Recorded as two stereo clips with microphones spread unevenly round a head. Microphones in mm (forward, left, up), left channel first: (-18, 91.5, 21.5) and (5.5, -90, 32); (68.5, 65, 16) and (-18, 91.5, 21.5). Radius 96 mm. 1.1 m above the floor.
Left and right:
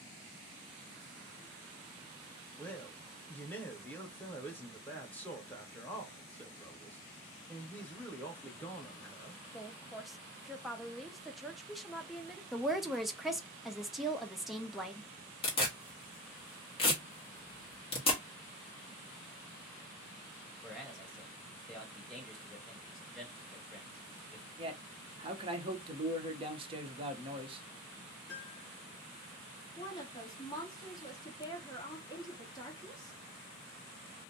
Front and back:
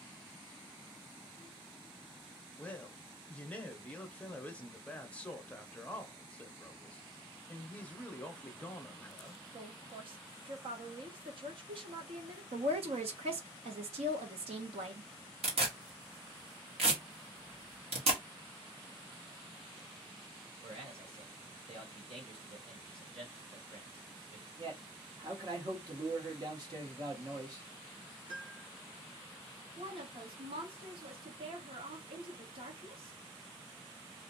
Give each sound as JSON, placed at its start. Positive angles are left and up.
{"t": 2.6, "sound": "a man speaking", "azimuth_deg": 35, "distance_m": 0.7}
{"t": 9.5, "sound": "a woman speaking", "azimuth_deg": -175, "distance_m": 0.6}
{"t": 12.5, "sound": "a woman speaking", "azimuth_deg": -170, "distance_m": 0.6}
{"t": 15.4, "sound": "tearing paper", "azimuth_deg": 160, "distance_m": 1.2}
{"t": 20.6, "sound": "a man speaking", "azimuth_deg": -175, "distance_m": 1.4}
{"t": 24.6, "sound": "a man speaking", "azimuth_deg": -145, "distance_m": 0.8}
{"t": 28.3, "sound": "a piano", "azimuth_deg": 170, "distance_m": 1.3}
{"t": 29.8, "sound": "a woman speaking", "azimuth_deg": 165, "distance_m": 1.4}